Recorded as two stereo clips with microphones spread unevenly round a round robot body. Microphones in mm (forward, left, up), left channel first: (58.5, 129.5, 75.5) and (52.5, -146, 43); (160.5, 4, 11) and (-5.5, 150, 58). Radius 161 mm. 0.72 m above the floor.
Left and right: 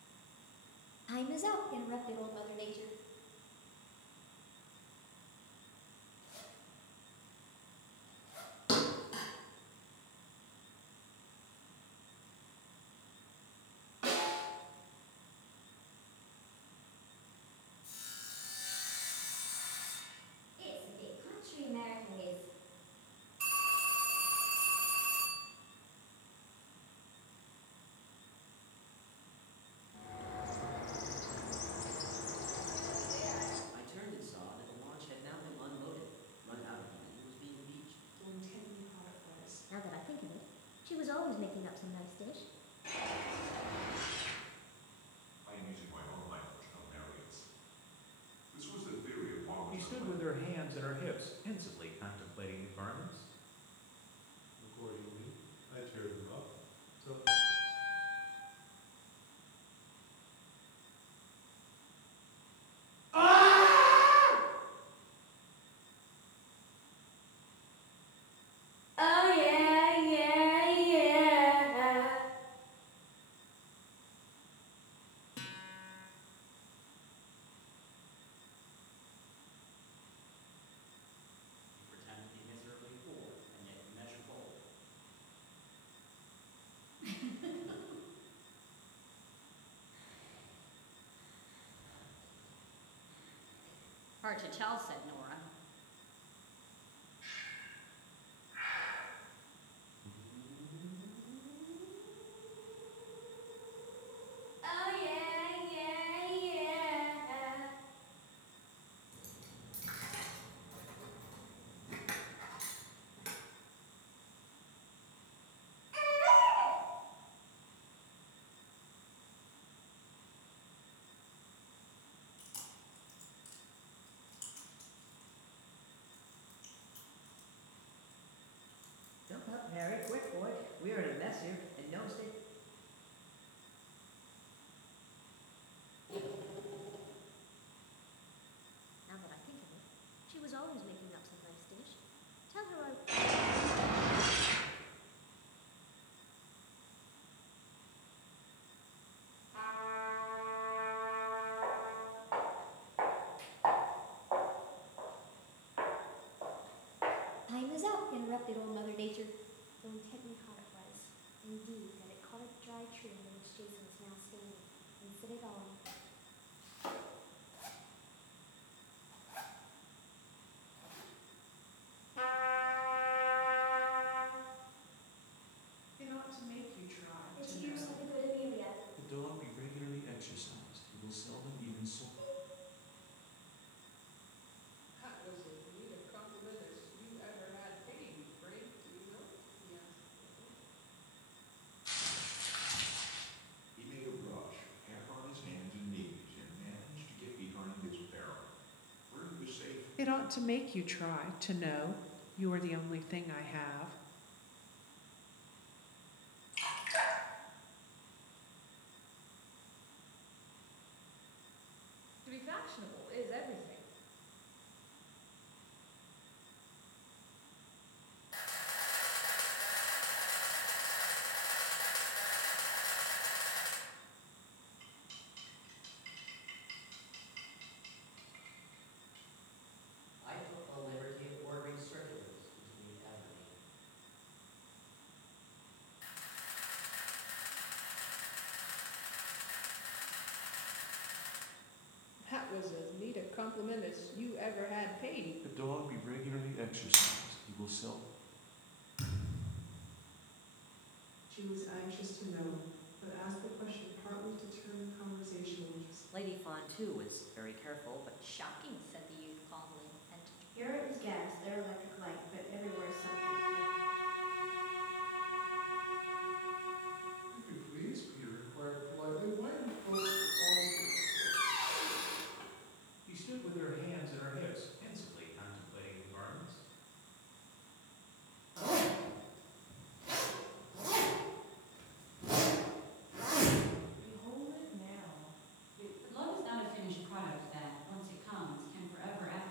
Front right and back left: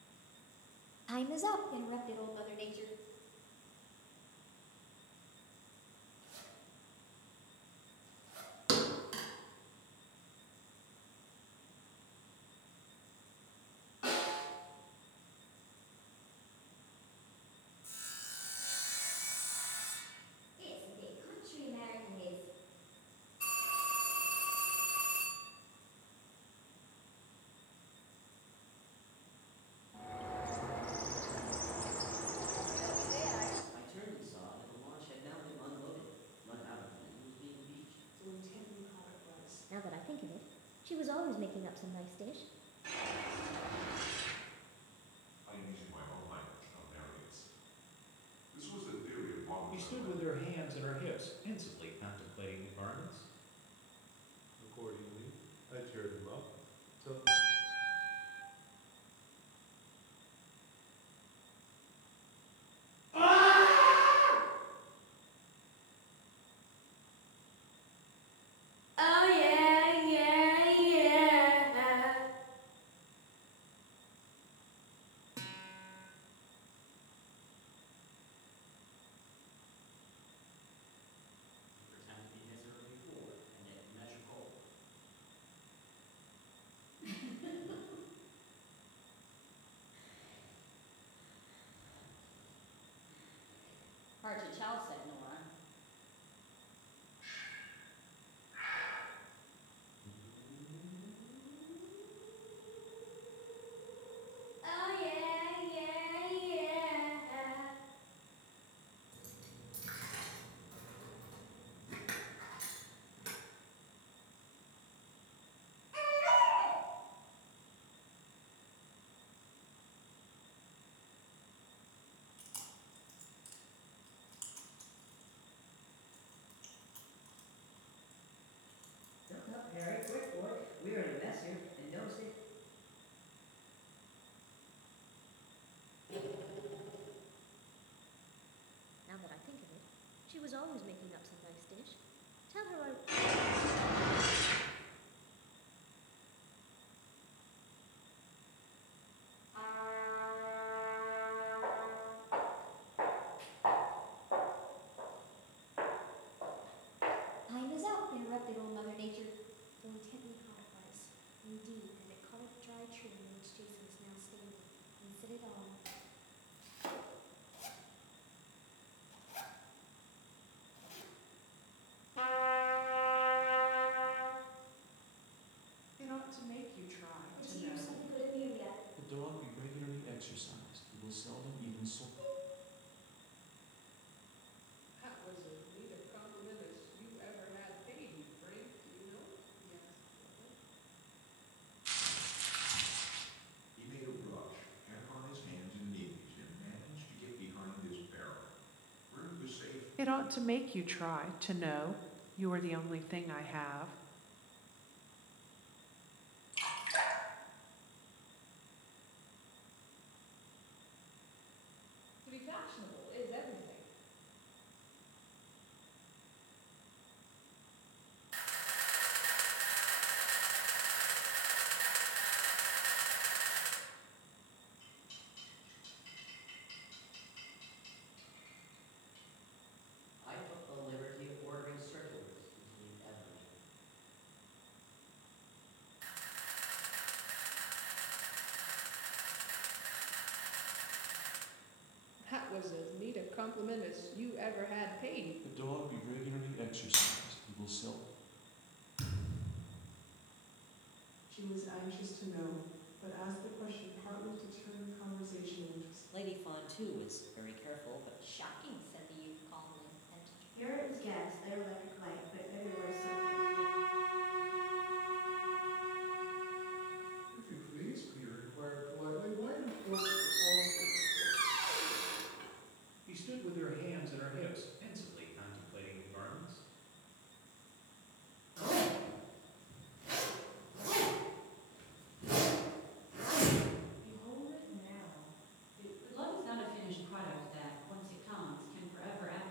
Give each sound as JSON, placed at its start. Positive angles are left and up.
{"t": 1.1, "sound": "a woman speaking", "azimuth_deg": 40, "distance_m": 0.6}
{"t": 6.2, "sound": "a zipper", "azimuth_deg": 145, "distance_m": 1.8}
{"t": 8.7, "sound": "a thud", "azimuth_deg": 160, "distance_m": 0.9}
{"t": 14.0, "sound": "a snare drum", "azimuth_deg": -65, "distance_m": 2.5}
{"t": 17.8, "sound": "sawing", "azimuth_deg": 45, "distance_m": 0.8}
{"t": 20.6, "sound": "a woman speaking", "azimuth_deg": -120, "distance_m": 1.5}
{"t": 23.4, "sound": "a phone ringing", "azimuth_deg": -115, "distance_m": 3.0}
{"t": 29.9, "sound": "a bird", "azimuth_deg": 50, "distance_m": 0.5}
{"t": 33.7, "sound": "a man speaking", "azimuth_deg": -120, "distance_m": 1.2}
{"t": 38.2, "sound": "a woman speaking", "azimuth_deg": -145, "distance_m": 1.7}
{"t": 39.7, "sound": "a woman speaking", "azimuth_deg": 75, "distance_m": 0.5}
{"t": 42.8, "sound": "a whoosh", "azimuth_deg": 150, "distance_m": 1.5}
{"t": 45.5, "sound": "a man speaking", "azimuth_deg": -70, "distance_m": 3.0}
{"t": 49.7, "sound": "a man speaking", "azimuth_deg": 0, "distance_m": 0.9}
{"t": 54.6, "sound": "a man speaking", "azimuth_deg": 55, "distance_m": 1.7}
{"t": 57.3, "sound": "a piano", "azimuth_deg": 80, "distance_m": 0.5}
{"t": 63.1, "sound": "a scream", "azimuth_deg": -95, "distance_m": 1.6}
{"t": 69.0, "sound": "singing", "azimuth_deg": 170, "distance_m": 0.7}
{"t": 75.4, "sound": "a guitar", "azimuth_deg": 55, "distance_m": 0.9}
{"t": 81.8, "sound": "a man speaking", "azimuth_deg": -50, "distance_m": 1.8}
{"t": 87.0, "sound": "a giggle", "azimuth_deg": -100, "distance_m": 1.3}
{"t": 89.9, "sound": "whispering", "azimuth_deg": -90, "distance_m": 2.5}
{"t": 94.2, "sound": "a woman speaking", "azimuth_deg": -100, "distance_m": 0.8}
{"t": 97.2, "sound": "breathing", "azimuth_deg": -70, "distance_m": 3.0}
{"t": 100.0, "sound": "a whoosh", "azimuth_deg": -60, "distance_m": 0.6}
{"t": 104.6, "sound": "singing", "azimuth_deg": -110, "distance_m": 1.7}
{"t": 109.1, "sound": "a dropped coin", "azimuth_deg": -165, "distance_m": 0.9}
{"t": 115.9, "sound": "a baby crying", "azimuth_deg": -135, "distance_m": 2.5}
{"t": 122.4, "sound": "chewing", "azimuth_deg": 35, "distance_m": 2.5}
{"t": 129.3, "sound": "a man speaking", "azimuth_deg": -70, "distance_m": 0.8}
{"t": 136.1, "sound": "cutlery clinking", "azimuth_deg": 15, "distance_m": 1.5}
{"t": 139.1, "sound": "a woman speaking", "azimuth_deg": 100, "distance_m": 0.5}
{"t": 143.1, "sound": "a whoosh", "azimuth_deg": -25, "distance_m": 1.6}
{"t": 149.5, "sound": "a trumpet", "azimuth_deg": -60, "distance_m": 2.5}
{"t": 151.6, "sound": "footsteps", "azimuth_deg": -85, "distance_m": 3.0}
{"t": 157.5, "sound": "a woman speaking", "azimuth_deg": -145, "distance_m": 0.6}
{"t": 159.8, "sound": "a woman speaking", "azimuth_deg": 180, "distance_m": 0.7}
{"t": 165.8, "sound": "chopping", "azimuth_deg": 115, "distance_m": 0.9}
{"t": 167.5, "sound": "a zipper", "azimuth_deg": 20, "distance_m": 0.6}
{"t": 172.2, "sound": "a trumpet", "azimuth_deg": 25, "distance_m": 0.6}
{"t": 176.0, "sound": "a woman speaking", "azimuth_deg": 30, "distance_m": 1.7}
{"t": 177.3, "sound": "a woman speaking", "azimuth_deg": -75, "distance_m": 2.5}
{"t": 179.0, "sound": "a man speaking", "azimuth_deg": 70, "distance_m": 1.1}
{"t": 182.2, "sound": "dishes clattering", "azimuth_deg": -105, "distance_m": 3.0}
{"t": 184.9, "sound": "a woman speaking", "azimuth_deg": 10, "distance_m": 2.0}
{"t": 191.8, "sound": "crumpling", "azimuth_deg": 170, "distance_m": 0.6}
{"t": 193.8, "sound": "a man speaking", "azimuth_deg": -35, "distance_m": 1.8}
{"t": 200.0, "sound": "a woman speaking", "azimuth_deg": 40, "distance_m": 0.5}
{"t": 206.5, "sound": "dripping", "azimuth_deg": 25, "distance_m": 1.5}
{"t": 212.3, "sound": "a woman speaking", "azimuth_deg": -80, "distance_m": 1.0}
{"t": 218.3, "sound": "a camera shutter", "azimuth_deg": 170, "distance_m": 0.6}
{"t": 224.8, "sound": "cutlery clinking", "azimuth_deg": -75, "distance_m": 3.0}
{"t": 230.2, "sound": "a man speaking", "azimuth_deg": -110, "distance_m": 3.0}
{"t": 236.0, "sound": "a camera shutter", "azimuth_deg": 125, "distance_m": 0.6}
{"t": 242.2, "sound": "a woman speaking", "azimuth_deg": 120, "distance_m": 0.6}
{"t": 245.4, "sound": "a man speaking", "azimuth_deg": -20, "distance_m": 1.0}
{"t": 246.9, "sound": "breaking glass", "azimuth_deg": -80, "distance_m": 1.2}
{"t": 249.0, "sound": "a thud", "azimuth_deg": 25, "distance_m": 2.5}
{"t": 251.3, "sound": "a woman speaking", "azimuth_deg": -65, "distance_m": 3.0}
{"t": 256.1, "sound": "a man speaking", "azimuth_deg": 0, "distance_m": 0.8}
{"t": 258.2, "sound": "a woman speaking", "azimuth_deg": -5, "distance_m": 1.3}
{"t": 260.6, "sound": "a woman speaking", "azimuth_deg": -60, "distance_m": 2.0}
{"t": 262.6, "sound": "a violin", "azimuth_deg": -130, "distance_m": 2.0}
{"t": 267.3, "sound": "a man speaking", "azimuth_deg": -115, "distance_m": 2.5}
{"t": 269.7, "sound": "a squeak", "azimuth_deg": 100, "distance_m": 1.5}
{"t": 273.1, "sound": "a man speaking", "azimuth_deg": 95, "distance_m": 1.3}
{"t": 278.6, "sound": "a zipper", "azimuth_deg": -160, "distance_m": 1.4}
{"t": 284.0, "sound": "a woman speaking", "azimuth_deg": -115, "distance_m": 1.7}
{"t": 286.0, "sound": "a woman speaking", "azimuth_deg": -105, "distance_m": 3.0}